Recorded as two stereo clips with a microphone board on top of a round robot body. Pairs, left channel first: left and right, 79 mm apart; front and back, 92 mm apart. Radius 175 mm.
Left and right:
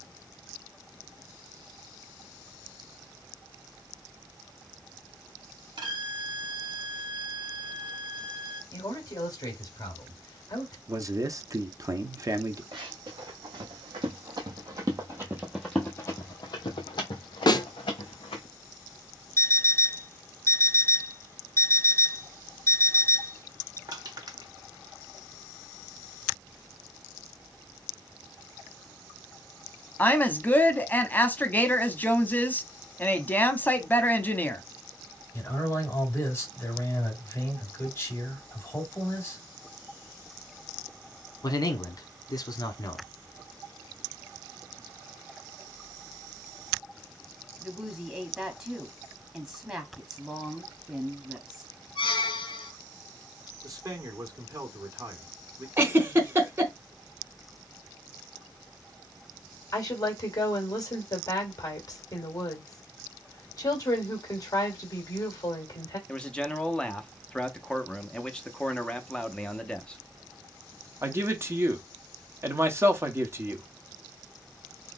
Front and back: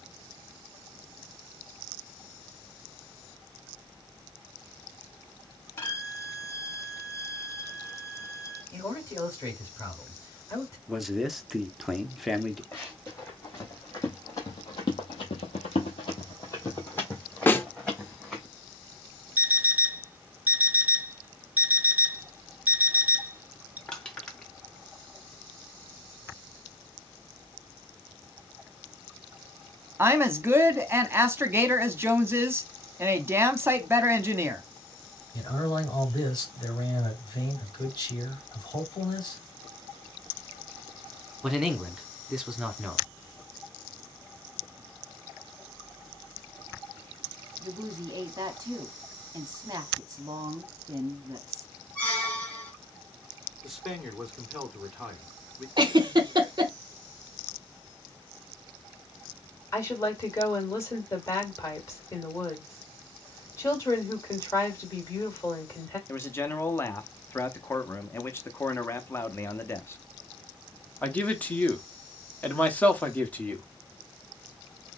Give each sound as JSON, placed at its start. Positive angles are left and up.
{"t": 5.8, "sound": "a violin", "azimuth_deg": -65, "distance_m": 0.6}
{"t": 8.7, "sound": "a man speaking", "azimuth_deg": 55, "distance_m": 2.0}
{"t": 10.9, "sound": "a man speaking", "azimuth_deg": -95, "distance_m": 1.0}
{"t": 12.7, "sound": "running footsteps", "azimuth_deg": -70, "distance_m": 1.6}
{"t": 17.5, "sound": "a snare drum", "azimuth_deg": 70, "distance_m": 0.8}
{"t": 19.4, "sound": "an alarm clock", "azimuth_deg": 120, "distance_m": 0.6}
{"t": 23.9, "sound": "crushing", "azimuth_deg": -80, "distance_m": 1.4}
{"t": 30.0, "sound": "a woman speaking", "azimuth_deg": 140, "distance_m": 1.1}
{"t": 35.3, "sound": "a man speaking", "azimuth_deg": 35, "distance_m": 2.5}
{"t": 41.4, "sound": "a man speaking", "azimuth_deg": 95, "distance_m": 1.3}
{"t": 47.6, "sound": "a woman speaking", "azimuth_deg": -160, "distance_m": 1.1}
{"t": 52.0, "sound": "a squeak", "azimuth_deg": 70, "distance_m": 1.2}
{"t": 53.6, "sound": "a man speaking", "azimuth_deg": -95, "distance_m": 2.0}
{"t": 55.8, "sound": "a giggle", "azimuth_deg": -145, "distance_m": 1.1}
{"t": 59.7, "sound": "a woman speaking", "azimuth_deg": 55, "distance_m": 2.0}
{"t": 66.1, "sound": "a man speaking", "azimuth_deg": 25, "distance_m": 0.9}
{"t": 71.0, "sound": "a man speaking", "azimuth_deg": -60, "distance_m": 1.3}